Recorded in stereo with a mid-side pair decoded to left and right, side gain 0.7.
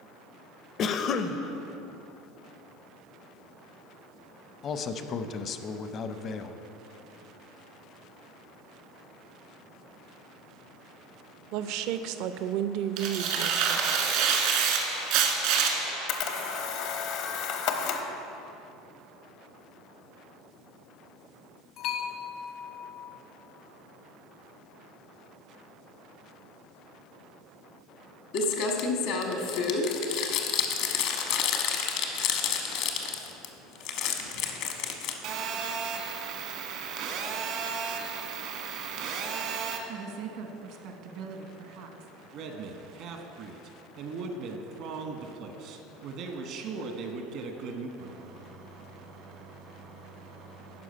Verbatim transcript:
All such protests were without avail. Love shakes like a windy reed. Disgusting sound of food. For the sake of respectability, perhaps. Redmen, half-breeds, and woodmen thronged the place, where they were sure they would get a good meal.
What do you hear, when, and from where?
0.8 s a cough: 45° left, 0.5 m
4.6 s a man speaking: 40° left, 0.6 m
11.5 s a woman speaking: 65° right, 0.6 m
13.0 s tearing paper: 70° right, 1.5 m
15.8 s a camera shutter: 70° left, 0.9 m
21.8 s a bell: 60° left, 0.9 m
28.3 s crumpling: 70° left, 1.1 m
35.2 s a phone buzzing: 60° right, 1.1 m
39.9 s a woman speaking: 65° right, 1.1 m
42.3 s a man speaking: 65° right, 1.1 m
48.0 s a microwave: 65° right, 1.2 m